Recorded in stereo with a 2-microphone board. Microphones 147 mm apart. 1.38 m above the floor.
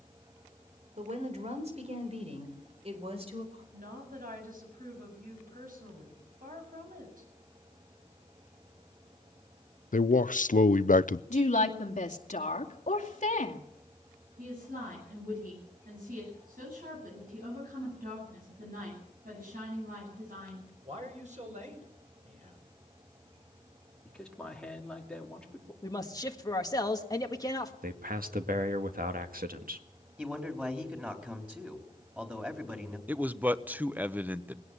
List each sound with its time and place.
1.0 s a woman speaking: 50° right (ahead or behind), 4 m; by 3.6 s 40° right (ahead or behind), 5 m
3.7 s a woman speaking: 70° right (ahead or behind), 7.5 m
9.9 s a man speaking: 65° left (ahead or behind), 0.7 m
11.3 s a woman speaking: 55° left (ahead or behind), 2.5 m
14.4 s a woman speaking: 75° right (ahead or behind), 10 m
20.9 s a man speaking: 55° right (ahead or behind), 6.5 m
24.1 s a man speaking: 5° left (ahead or behind), 3 m
25.8 s a man speaking: 25° left (ahead or behind), 1.8 m
27.8 s a man speaking: 80° right, 1.7 m
30.2 s a man speaking: 10° right (ahead or behind), 3.5 m
33.1 s a man speaking: 10° right (ahead or behind), 0.9 m